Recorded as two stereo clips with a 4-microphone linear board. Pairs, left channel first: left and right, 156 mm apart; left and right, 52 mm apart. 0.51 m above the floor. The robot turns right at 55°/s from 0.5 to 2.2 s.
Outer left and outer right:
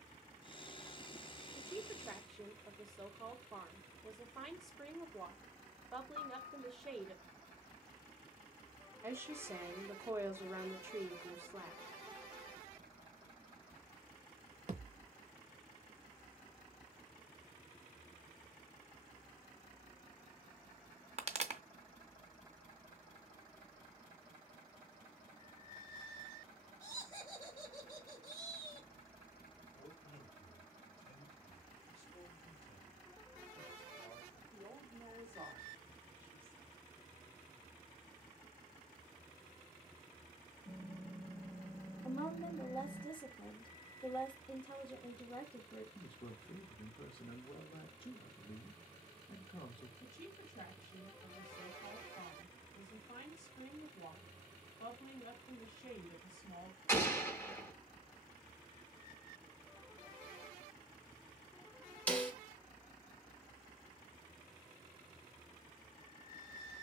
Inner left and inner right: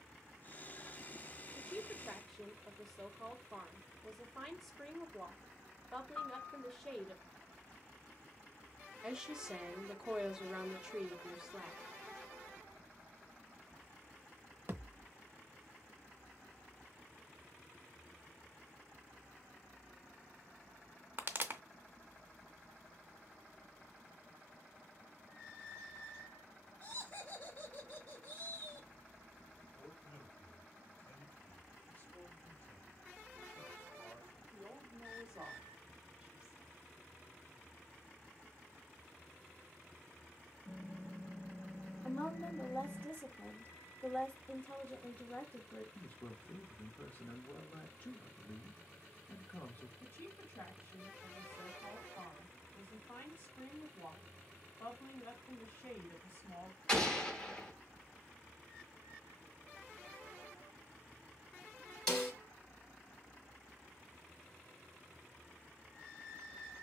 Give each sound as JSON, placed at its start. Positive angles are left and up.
{"t": 1.6, "sound": "a woman speaking", "side_deg": 15, "distance_m": 0.9}
{"t": 6.2, "sound": "a piano", "side_deg": 50, "distance_m": 1.2}
{"t": 9.0, "sound": "a woman speaking", "side_deg": -15, "distance_m": 0.7}
{"t": 14.7, "sound": "a thud", "side_deg": -50, "distance_m": 0.6}
{"t": 21.2, "sound": "a pop", "side_deg": -45, "distance_m": 0.5}
{"t": 26.8, "sound": "laughter", "side_deg": 40, "distance_m": 1.6}
{"t": 29.7, "sound": "a man speaking", "side_deg": 45, "distance_m": 2.5}
{"t": 34.5, "sound": "a woman speaking", "side_deg": -15, "distance_m": 1.2}
{"t": 40.6, "sound": "typing on a keyboard", "side_deg": 40, "distance_m": 2.0}
{"t": 42.0, "sound": "a woman speaking", "side_deg": 30, "distance_m": 0.9}
{"t": 46.0, "sound": "a man speaking", "side_deg": 35, "distance_m": 1.0}
{"t": 50.0, "sound": "a woman speaking", "side_deg": 50, "distance_m": 2.5}
{"t": 56.9, "sound": "an explosion", "side_deg": 15, "distance_m": 0.8}
{"t": 62.1, "sound": "a snare drum", "side_deg": 10, "distance_m": 1.8}